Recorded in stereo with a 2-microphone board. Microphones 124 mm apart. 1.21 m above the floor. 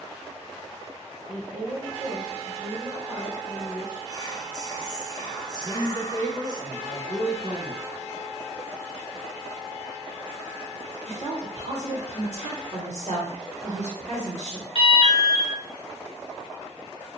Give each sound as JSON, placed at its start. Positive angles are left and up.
{"t": 1.3, "sound": "a woman speaking", "side_deg": -20, "distance_m": 1.3}
{"t": 4.1, "sound": "whispering", "side_deg": 35, "distance_m": 0.6}
{"t": 5.6, "sound": "a woman speaking", "side_deg": -65, "distance_m": 1.1}
{"t": 11.1, "sound": "a woman speaking", "side_deg": -70, "distance_m": 1.4}
{"t": 14.8, "sound": "an alarm", "side_deg": -40, "distance_m": 0.7}